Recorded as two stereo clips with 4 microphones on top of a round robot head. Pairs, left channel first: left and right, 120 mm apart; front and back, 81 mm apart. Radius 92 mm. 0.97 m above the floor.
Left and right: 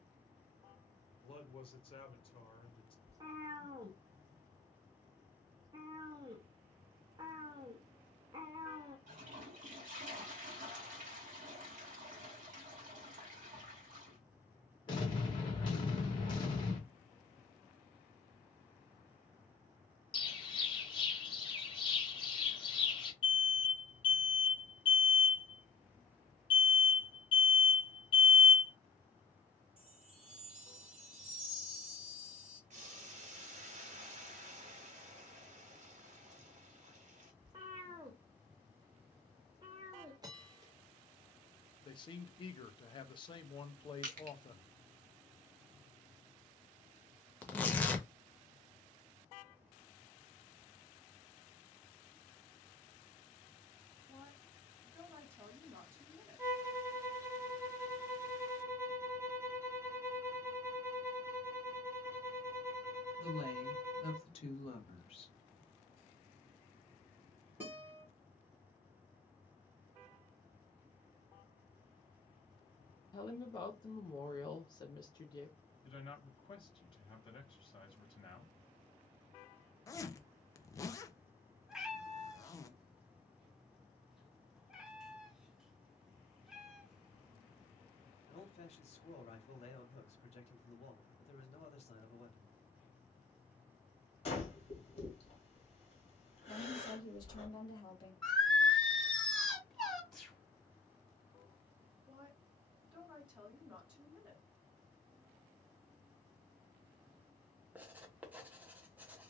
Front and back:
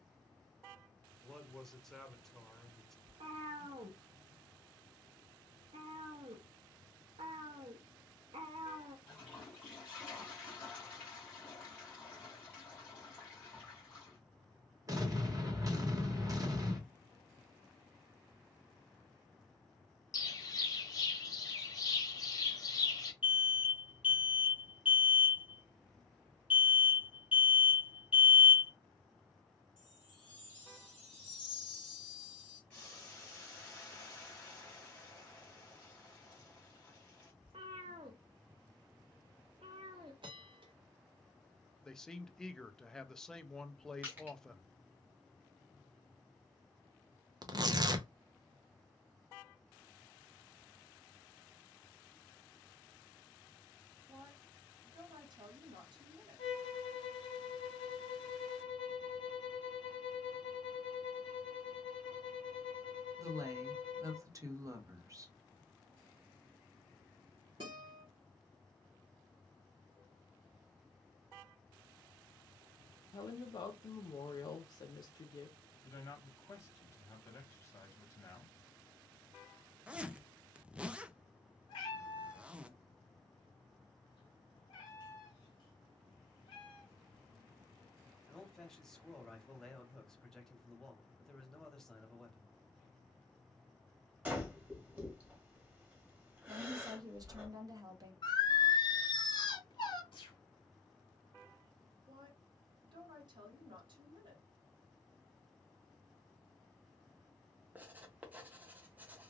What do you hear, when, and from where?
1.2 s a man speaking: 85° left, 1.1 m
3.0 s a cat meowing: 155° right, 0.6 m
9.1 s a toilet flushing: 75° right, 1.1 m
14.9 s an explosion: 140° left, 1.4 m
20.1 s a bird: 40° left, 1.0 m
23.2 s an alarm: 115° left, 1.4 m
29.8 s a chime: 10° right, 0.8 m
32.7 s boiling: 75° right, 1.3 m
37.4 s a cat meowing: 150° right, 0.5 m
40.2 s a bell: 150° right, 0.6 m
41.9 s a man speaking: 85° left, 0.5 m
44.0 s crushing: 100° right, 0.6 m
47.4 s tearing paper: 165° left, 0.6 m
54.1 s a woman speaking: 160° right, 1.4 m
56.4 s a violin: 20° right, 0.9 m
63.2 s a woman speaking: 135° left, 1.0 m
67.6 s a guitar: 165° right, 1.2 m
73.1 s a woman speaking: 35° left, 0.7 m
75.8 s a man speaking: 50° left, 1.1 m
79.9 s a zipper: 115° left, 0.5 m
81.7 s a cat meowing: 5° right, 0.7 m
88.3 s a man speaking: 85° left, 1.2 m
94.2 s breathing: 115° left, 1.5 m
96.5 s a woman speaking: 145° left, 1.1 m
98.2 s singing: 5° left, 1.3 m
100.1 s a gunshot: 5° left, 1.3 m
102.1 s a woman speaking: 170° right, 1.5 m
107.8 s writing: 145° right, 0.8 m